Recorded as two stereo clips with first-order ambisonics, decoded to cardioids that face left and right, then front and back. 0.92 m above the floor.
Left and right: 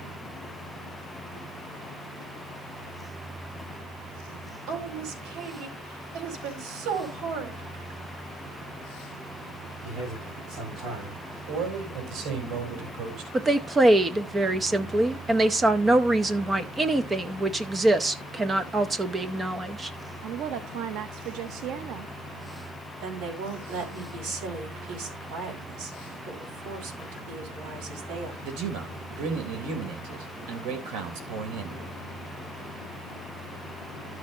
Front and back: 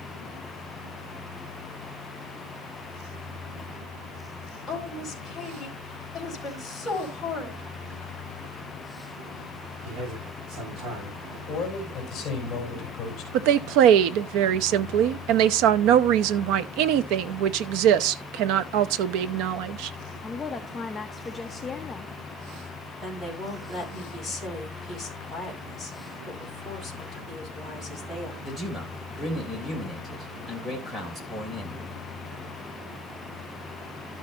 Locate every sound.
4.7 s a woman speaking: 75° right, 4 m
9.8 s a man speaking: 140° right, 7.5 m
11.5 s a man speaking: 55° right, 4 m
13.3 s a woman speaking: 165° right, 0.7 m
20.2 s a woman speaking: 75° right, 0.8 m
23.0 s a woman speaking: 95° right, 5 m
28.4 s a man speaking: 100° right, 3.5 m